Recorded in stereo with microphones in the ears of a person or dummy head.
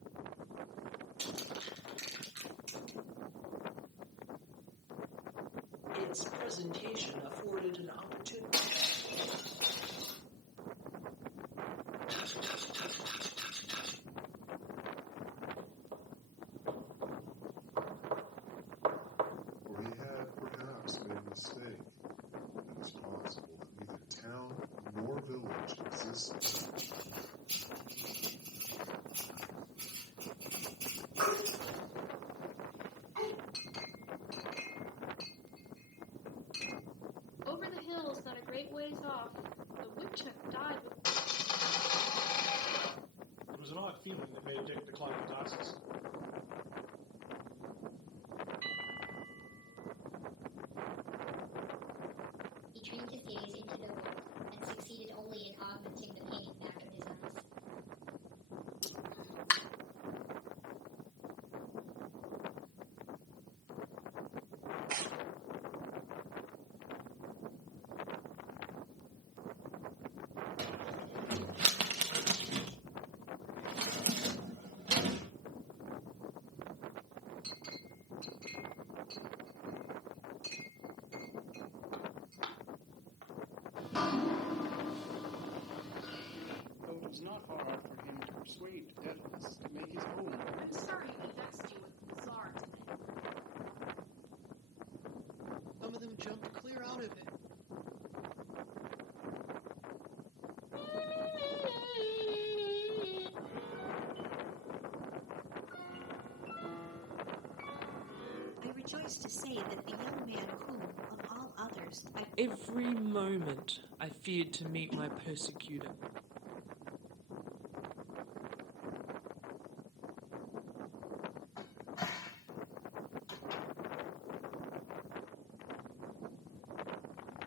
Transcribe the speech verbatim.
Its presentation afforded an opportunity. For he had perhaps made a mistake. It is possible that neither town nor village existed. Over the hills, not a great ways off, the woodchuck died with... It was an odd feeling that made Dick decline the glasses. He trained his gaze into the wood and succeeded only in augmenting the pain back of his eyes. It was not hard for him to persuade Daedalus to make his home. I'm sorry we vexed you with the Tsar today. Some of them jumped clear out of it. I rejoice to say that the young man whom, of all others, I... Every moment I feared to meet my persecutor.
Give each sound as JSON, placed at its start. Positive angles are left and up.
{"t": 1.2, "sound": "crushing", "side_deg": -50, "distance_m": 3.0}
{"t": 5.9, "sound": "a woman speaking", "side_deg": -55, "distance_m": 4.0}
{"t": 8.5, "sound": "breaking glass", "side_deg": -35, "distance_m": 7.5}
{"t": 12.1, "sound": "a camera shutter", "side_deg": 10, "distance_m": 5.5}
{"t": 15.6, "sound": "knocking", "side_deg": -40, "distance_m": 0.9}
{"t": 19.7, "sound": "a man speaking", "side_deg": -10, "distance_m": 2.0}
{"t": 26.4, "sound": "writing", "side_deg": -25, "distance_m": 2.5}
{"t": 31.2, "sound": "a baby crying", "side_deg": -55, "distance_m": 5.5}
{"t": 33.5, "sound": "a clink", "side_deg": 5, "distance_m": 3.0}
{"t": 37.5, "sound": "a woman speaking", "side_deg": 35, "distance_m": 1.6}
{"t": 41.0, "sound": "sawing", "side_deg": 25, "distance_m": 1.6}
{"t": 43.5, "sound": "a man speaking", "side_deg": -20, "distance_m": 1.9}
{"t": 48.6, "sound": "a bell", "side_deg": -75, "distance_m": 1.6}
{"t": 52.7, "sound": "a woman speaking", "side_deg": -20, "distance_m": 7.5}
{"t": 58.8, "sound": "a pop", "side_deg": 15, "distance_m": 0.8}
{"t": 64.9, "sound": "tearing paper", "side_deg": -45, "distance_m": 0.6}
{"t": 70.6, "sound": "a cupboard door", "side_deg": -30, "distance_m": 1.0}
{"t": 77.4, "sound": "a clink", "side_deg": -40, "distance_m": 2.0}
{"t": 83.8, "sound": "dripping", "side_deg": 5, "distance_m": 2.5}
{"t": 86.9, "sound": "a man speaking", "side_deg": -45, "distance_m": 1.4}
{"t": 90.6, "sound": "a woman speaking", "side_deg": -70, "distance_m": 1.1}
{"t": 95.8, "sound": "a man speaking", "side_deg": -55, "distance_m": 1.3}
{"t": 100.7, "sound": "singing", "side_deg": 20, "distance_m": 0.9}
{"t": 103.4, "sound": "a piano", "side_deg": 5, "distance_m": 4.0}
{"t": 108.6, "sound": "a woman speaking", "side_deg": -85, "distance_m": 2.0}
{"t": 112.4, "sound": "a woman speaking", "side_deg": -30, "distance_m": 0.5}
{"t": 114.9, "sound": "a whoosh", "side_deg": -45, "distance_m": 6.5}
{"t": 121.6, "sound": "a cupboard door", "side_deg": 25, "distance_m": 0.6}